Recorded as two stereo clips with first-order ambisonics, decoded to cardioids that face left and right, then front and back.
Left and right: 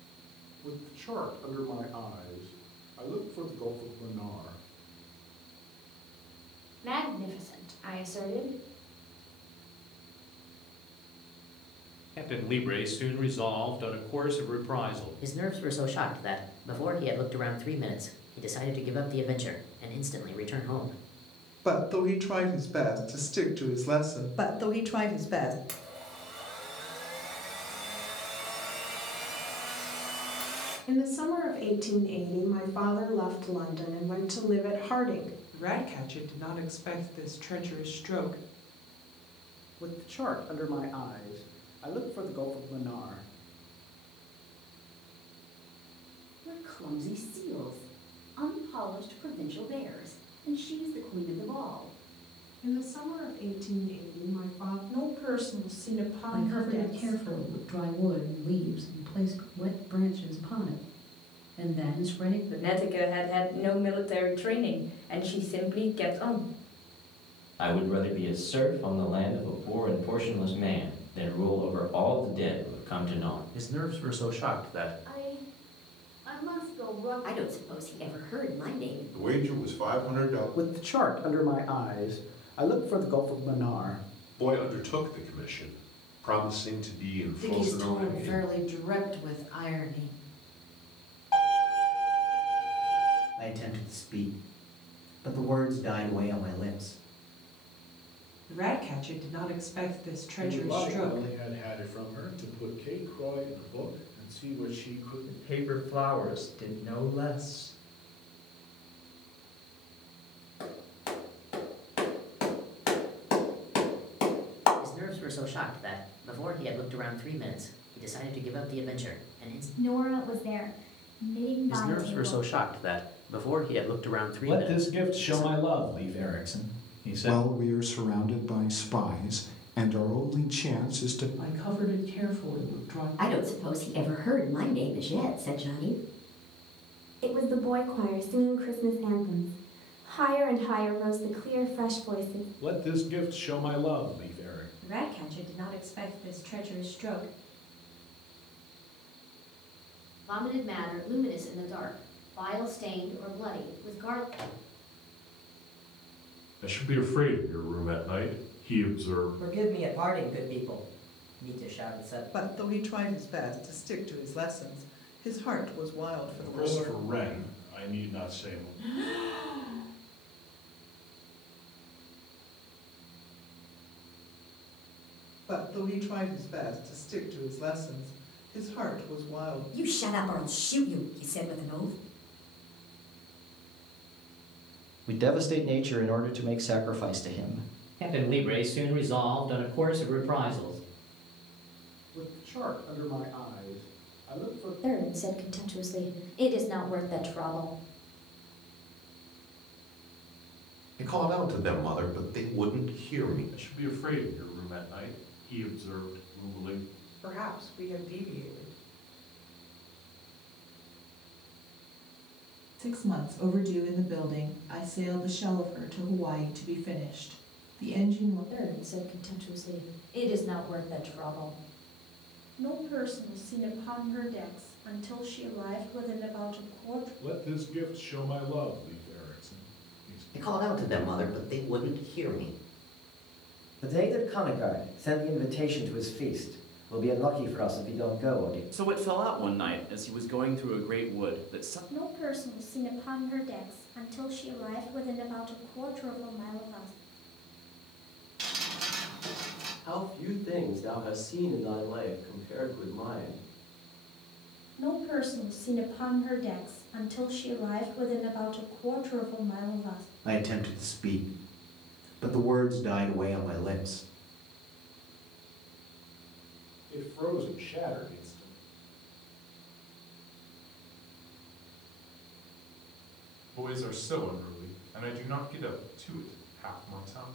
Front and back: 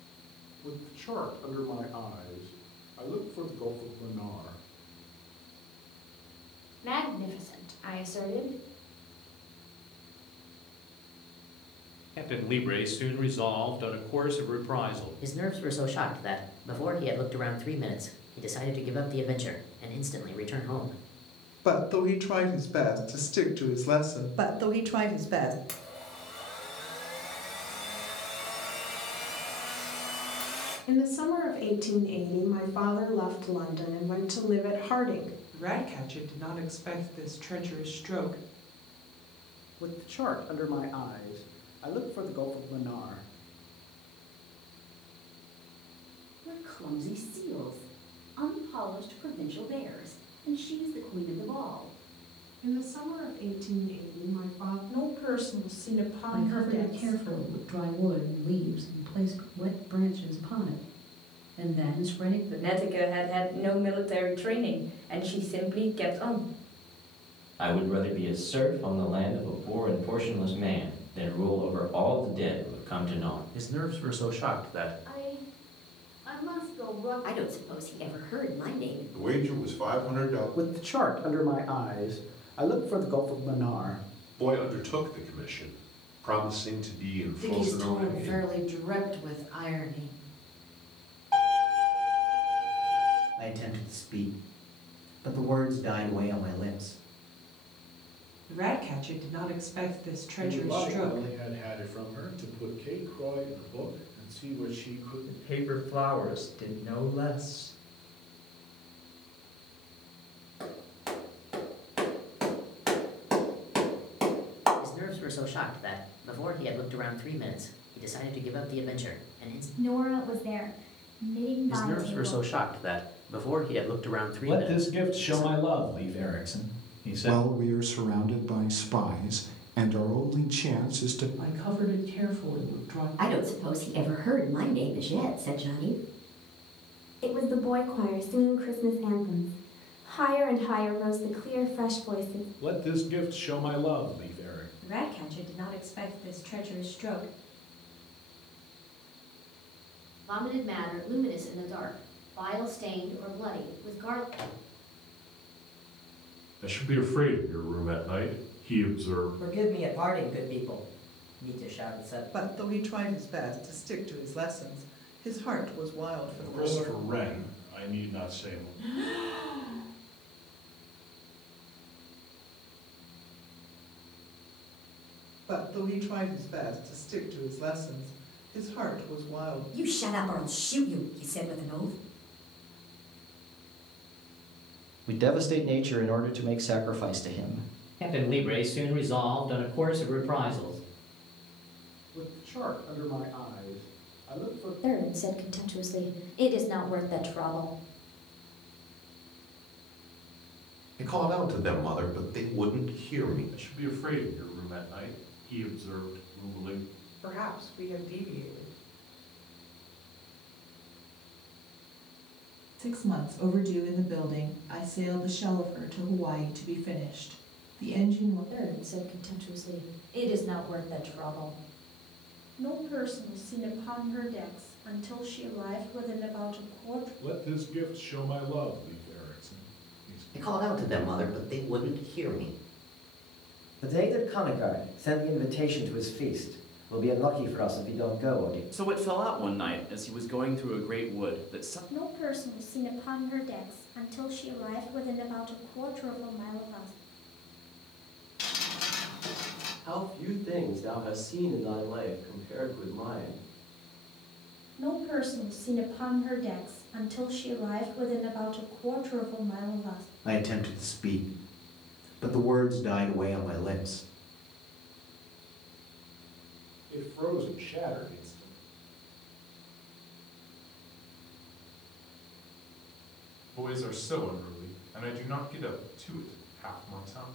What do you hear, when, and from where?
0.6 s a man speaking: 40° right, 0.8 m
6.8 s a woman speaking: 10° right, 1.0 m
12.2 s a man speaking: 20° left, 0.6 m
15.2 s a man speaking: 55° left, 0.6 m
21.6 s a woman speaking: 5° right, 0.7 m
24.4 s a woman speaking: 175° left, 0.6 m
25.7 s a blender: 55° right, 0.9 m
30.9 s a woman speaking: 10° left, 0.6 m
35.5 s a woman speaking: 90° left, 0.8 m
39.8 s a man speaking: 5° left, 0.6 m
46.5 s a woman speaking: 135° right, 0.7 m
52.6 s a woman speaking: 170° left, 1.6 m
54.9 s a woman speaking: 10° right, 1.1 m
56.3 s a woman speaking: 165° right, 1.0 m
62.5 s a woman speaking: 120° left, 1.1 m
67.6 s a man speaking: 100° left, 1.4 m
73.5 s a man speaking: 140° right, 0.5 m
75.0 s a woman speaking: 70° right, 0.7 m
77.2 s a woman speaking: 5° left, 0.8 m
79.1 s a man speaking: 105° right, 0.9 m
80.5 s a man speaking: 85° left, 0.7 m
84.4 s a man speaking: 110° left, 1.3 m
87.4 s a woman speaking: 100° left, 1.3 m
91.3 s a violin: 120° left, 1.6 m
93.4 s a man speaking: 175° left, 1.3 m
98.5 s a woman speaking: straight behind, 1.4 m
100.4 s a man speaking: 110° left, 1.2 m
105.3 s a woman speaking: 35° left, 0.8 m
110.6 s a clap: 100° left, 1.4 m
114.8 s a man speaking: 15° right, 0.7 m
119.8 s a woman speaking: 100° left, 1.5 m
121.7 s a man speaking: 80° left, 0.5 m
124.5 s a man speaking: 60° left, 1.0 m
127.3 s a man speaking: 160° left, 0.5 m
131.4 s a woman speaking: 160° left, 1.3 m
133.2 s a woman speaking: 170° left, 1.5 m
137.2 s a woman speaking: 60° right, 0.8 m
142.6 s a man speaking: 40° left, 0.7 m
144.8 s a woman speaking: 45° right, 1.0 m
150.3 s a woman speaking: 150° left, 1.3 m
154.3 s a microwave: straight ahead, 0.7 m
156.6 s a man speaking: 95° left, 1.4 m
159.4 s a man speaking: 95° right, 1.3 m
162.3 s a woman speaking: 120° left, 0.7 m
166.4 s a man speaking: 150° left, 1.3 m
168.8 s a gasp: 95° left, 1.6 m
175.5 s a woman speaking: 165° left, 1.4 m
179.7 s a woman speaking: 85° left, 1.0 m
185.1 s a man speaking: 140° right, 0.6 m
188.0 s a man speaking: 75° right, 0.5 m
192.1 s a man speaking: 85° right, 1.1 m
194.8 s a woman speaking: 5° left, 0.7 m
201.0 s a man speaking: 120° right, 0.8 m
203.5 s a man speaking: 120° left, 1.3 m
207.2 s a woman speaking: 15° left, 0.8 m
212.8 s a woman speaking: 150° right, 1.1 m
218.5 s a woman speaking: 160° left, 1.3 m
222.6 s a woman speaking: 100° right, 0.8 m
227.2 s a man speaking: 175° left, 1.4 m
230.3 s a man speaking: 105° left, 1.2 m
233.8 s a man speaking: 10° left, 1.0 m
238.7 s a man speaking: 105° right, 0.6 m
241.9 s a woman speaking: 10° left, 0.7 m
248.4 s dripping: 30° right, 0.6 m
249.8 s a man speaking: 115° left, 1.1 m
254.8 s a woman speaking: 100° left, 1.4 m
260.2 s a man speaking: 55° right, 0.7 m
266.9 s a man speaking: 150° left, 1.3 m
273.5 s a man speaking: 95° right, 1.2 m